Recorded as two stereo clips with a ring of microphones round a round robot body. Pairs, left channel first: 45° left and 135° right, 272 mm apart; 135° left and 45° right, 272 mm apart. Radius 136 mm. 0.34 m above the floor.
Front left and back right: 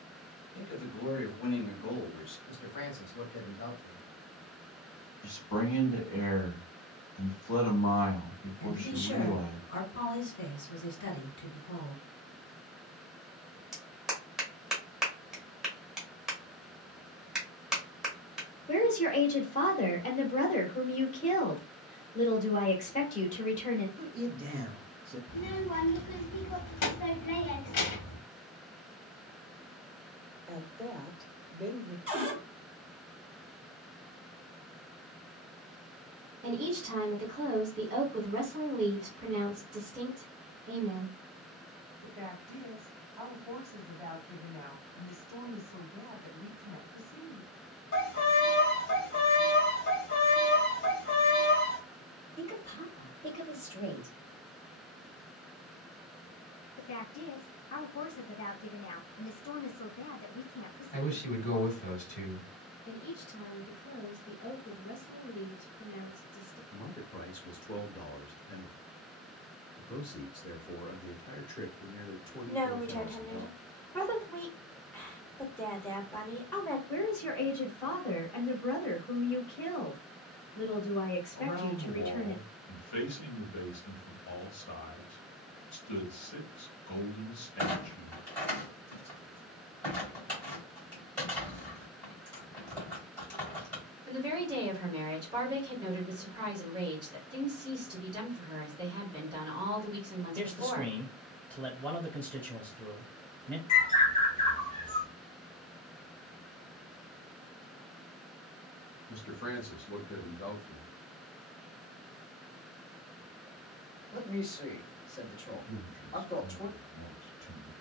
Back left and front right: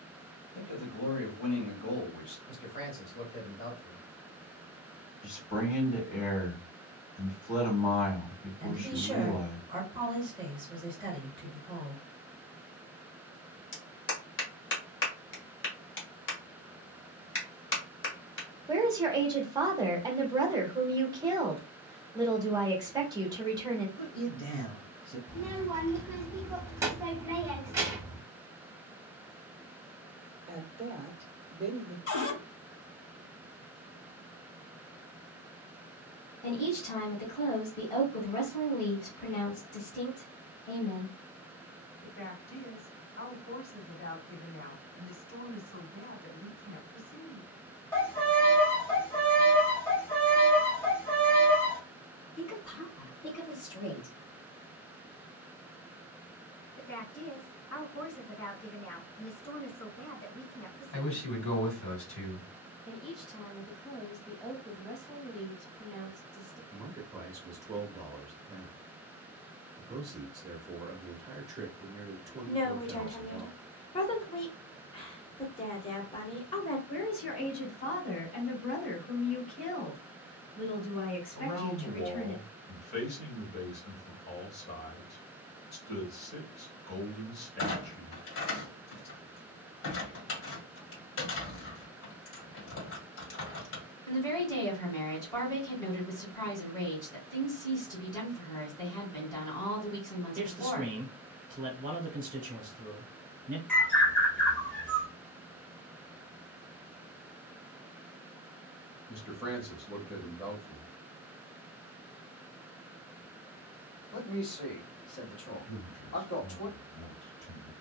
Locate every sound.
0.6 s a man speaking: 75° left, 1.5 m
2.5 s a man speaking: 90° left, 1.6 m
5.2 s a man speaking: 95° left, 1.6 m
8.6 s a woman speaking: 20° left, 1.6 m
13.7 s a clap: 135° left, 1.1 m
18.7 s a woman speaking: 15° left, 0.9 m
24.0 s a man speaking: 165° right, 1.0 m
25.3 s a child speaking: 35° left, 1.0 m
30.5 s a woman speaking: 45° right, 0.9 m
32.1 s a cupboard door: 140° left, 1.7 m
36.4 s a woman speaking: straight behind, 1.1 m
42.0 s a woman speaking: 135° left, 2 m
47.9 s a violin: 55° left, 1.5 m
52.4 s a woman speaking: 100° left, 1.6 m
56.8 s a woman speaking: 90° left, 1.6 m
60.9 s a man speaking: 105° left, 2 m
62.9 s a woman speaking: 40° left, 1.2 m
66.7 s a man speaking: 10° left, 0.9 m
72.5 s a woman speaking: 115° left, 0.9 m
76.9 s a woman speaking: 120° left, 1.1 m
81.3 s a man speaking: 85° left, 1.4 m
87.6 s a clunk: 130° left, 1.8 m
94.1 s a woman speaking: straight behind, 1.4 m
100.3 s a man speaking: 35° right, 1.1 m
103.7 s a bird: 55° left, 1.4 m
109.1 s a man speaking: 35° left, 1.0 m
114.1 s a man speaking: 110° left, 1.9 m
115.7 s a man speaking: 85° left, 1.9 m